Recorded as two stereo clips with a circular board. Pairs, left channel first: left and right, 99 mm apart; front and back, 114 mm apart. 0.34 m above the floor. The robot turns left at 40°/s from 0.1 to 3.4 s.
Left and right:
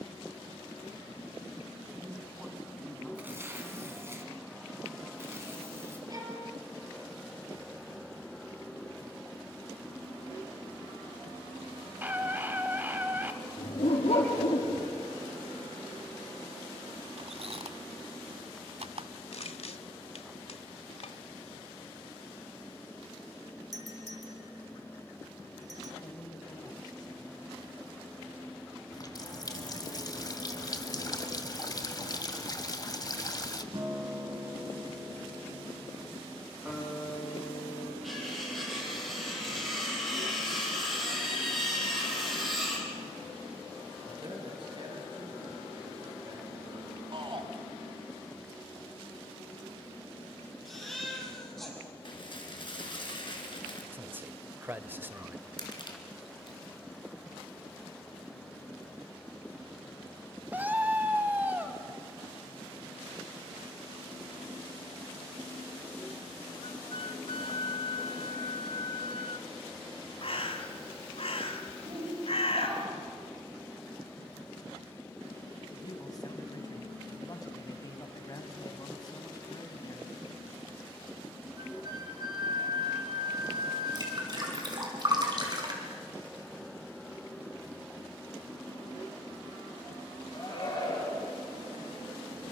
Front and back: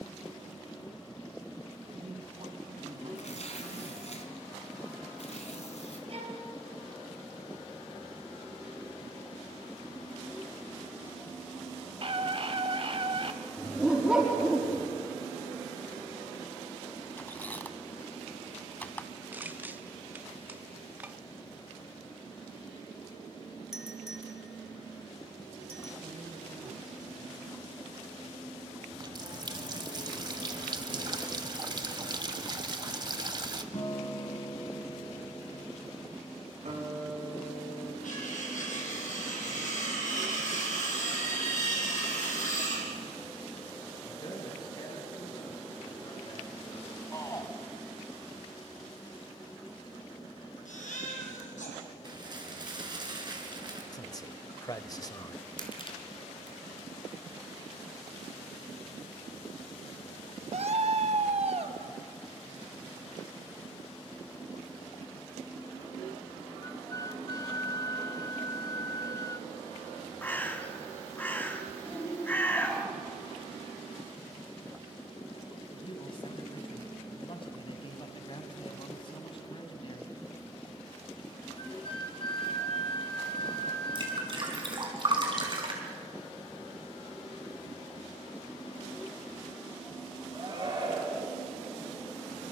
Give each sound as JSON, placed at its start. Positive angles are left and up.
{"t": 1.8, "sound": "a woman speaking", "azimuth_deg": -145, "distance_m": 3.5}
{"t": 3.1, "sound": "tearing paper", "azimuth_deg": -15, "distance_m": 3.0}
{"t": 6.1, "sound": "a violin", "azimuth_deg": -145, "distance_m": 4.0}
{"t": 12.0, "sound": "a scream", "azimuth_deg": -160, "distance_m": 2.0}
{"t": 13.6, "sound": "a dog barking", "azimuth_deg": 95, "distance_m": 5.5}
{"t": 17.2, "sound": "a squeak", "azimuth_deg": -75, "distance_m": 0.9}
{"t": 19.3, "sound": "crushing", "azimuth_deg": 105, "distance_m": 0.6}
{"t": 23.7, "sound": "a doorbell", "azimuth_deg": -100, "distance_m": 1.8}
{"t": 26.0, "sound": "a man speaking", "azimuth_deg": 130, "distance_m": 2.5}
{"t": 28.9, "sound": "a running tap", "azimuth_deg": 130, "distance_m": 1.3}
{"t": 33.7, "sound": "a guitar", "azimuth_deg": -45, "distance_m": 1.8}
{"t": 36.6, "sound": "a guitar", "azimuth_deg": -165, "distance_m": 8.0}
{"t": 38.0, "sound": "cutlery clinking", "azimuth_deg": 0, "distance_m": 7.0}
{"t": 44.1, "sound": "a man speaking", "azimuth_deg": -55, "distance_m": 7.0}
{"t": 47.1, "sound": "a shout", "azimuth_deg": -60, "distance_m": 2.0}
{"t": 50.6, "sound": "a baby crying", "azimuth_deg": 0, "distance_m": 5.0}
{"t": 52.0, "sound": "dishes clattering", "azimuth_deg": 125, "distance_m": 3.5}
{"t": 53.9, "sound": "a man speaking", "azimuth_deg": -35, "distance_m": 1.0}
{"t": 55.6, "sound": "crushing", "azimuth_deg": 45, "distance_m": 3.0}
{"t": 60.5, "sound": "a scream", "azimuth_deg": -165, "distance_m": 2.0}
{"t": 66.6, "sound": "a flute", "azimuth_deg": 60, "distance_m": 0.9}
{"t": 70.2, "sound": "a bird", "azimuth_deg": 75, "distance_m": 1.7}
{"t": 71.8, "sound": "a shout", "azimuth_deg": -100, "distance_m": 2.5}
{"t": 75.7, "sound": "a man speaking", "azimuth_deg": 40, "distance_m": 1.9}
{"t": 81.6, "sound": "a flute", "azimuth_deg": -45, "distance_m": 4.5}
{"t": 84.0, "sound": "dripping", "azimuth_deg": -135, "distance_m": 4.5}
{"t": 90.3, "sound": "a shout", "azimuth_deg": 130, "distance_m": 6.5}